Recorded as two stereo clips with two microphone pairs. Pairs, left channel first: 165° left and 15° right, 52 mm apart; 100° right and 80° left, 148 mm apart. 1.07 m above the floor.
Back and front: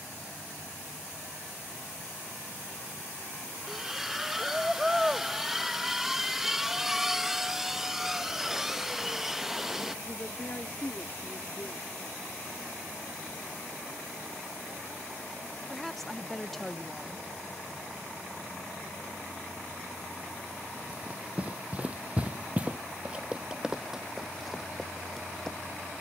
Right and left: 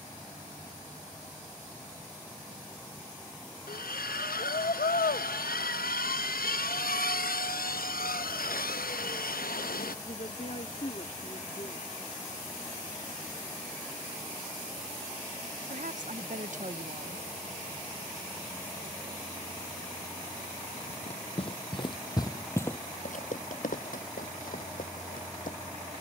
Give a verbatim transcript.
Perhaps I'd better tell you all.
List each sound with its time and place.
3.7 s a splash: 95° right
10.1 s a woman speaking: 145° right
15.7 s a woman speaking: 75° left
20.9 s running footsteps: 70° right; by 22.8 s 40° right
23.1 s footsteps: 80° right; by 25.6 s 115° right